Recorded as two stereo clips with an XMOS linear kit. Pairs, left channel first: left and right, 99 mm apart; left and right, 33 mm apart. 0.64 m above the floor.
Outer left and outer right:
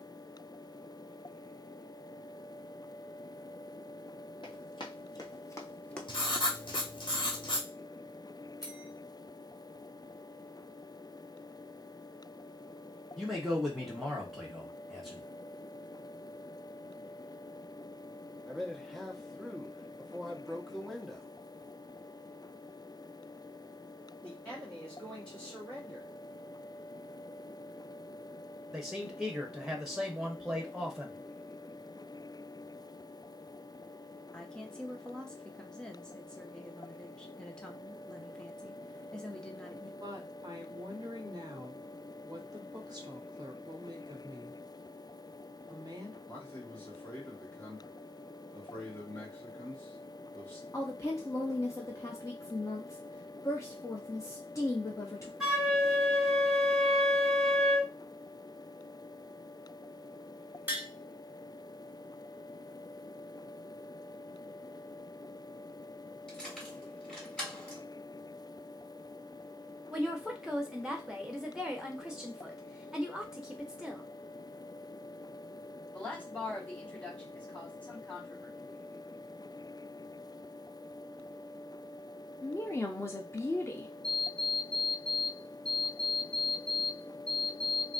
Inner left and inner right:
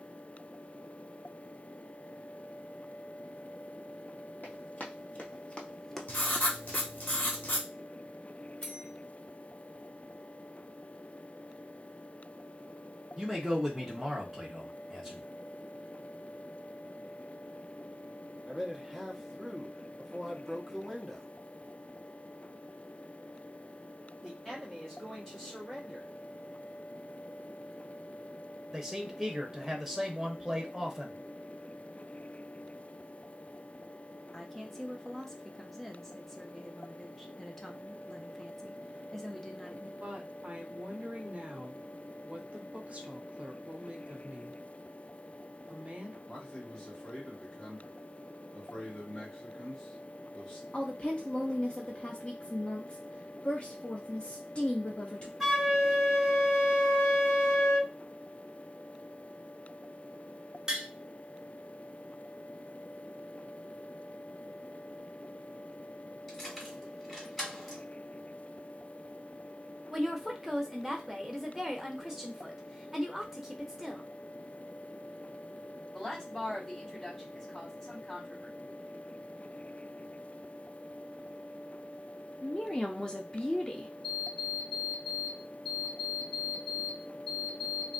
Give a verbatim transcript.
You may go with me tomorrow, Plato answered. I read it half through before I broke the window. The enemy is going to surrender. They seemed eager to have the same one played often. I can't see where philosophy comes in, said Sergei Ivanovich in a tone let him fancy, as though he did not admit. But I am wondering now what the bookstall clerk will make of me. A man? Martha was afraid of the country, afraid of Mexicans. Those... All the pent loneliness of the past weeks and months burst forth in a stinging rip of retort. When your foot goes in that way, it is a very unchristian foot, and you ought to keep it still. The last bar of the introduction has caused some controversy. Miriam was a beauty.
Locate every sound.
4.4 s running footsteps: 50° left (ahead or behind), 1.3 m; by 6.8 s 35° right (ahead or behind), 0.7 m
6.1 s writing: 55° left (ahead or behind), 1.0 m
8.6 s a bell: 35° left (ahead or behind), 1.3 m
13.2 s a man speaking: centre (ahead or behind), 1.0 m
18.5 s a man speaking: centre (ahead or behind), 1.0 m
24.2 s a man speaking: 10° left (ahead or behind), 1.5 m
28.7 s a man speaking: 5° right (ahead or behind), 0.7 m
34.3 s a woman speaking: 10° left (ahead or behind), 0.8 m
40.0 s a woman speaking: 40° right (ahead or behind), 1.1 m
46.3 s a man speaking: 15° left (ahead or behind), 1.5 m
50.7 s a woman speaking: 30° left (ahead or behind), 0.7 m
55.4 s a flute: 5° right (ahead or behind), 1.2 m
60.7 s tapping: 20° right (ahead or behind), 1.0 m
66.3 s keys jangling: 5° left (ahead or behind), 1.9 m
69.9 s a woman speaking: 5° right (ahead or behind), 0.6 m
75.9 s a woman speaking: 10° left (ahead or behind), 1.9 m
82.4 s a woman speaking: 25° left (ahead or behind), 0.8 m
84.0 s an alarm clock: 5° left (ahead or behind), 1.3 m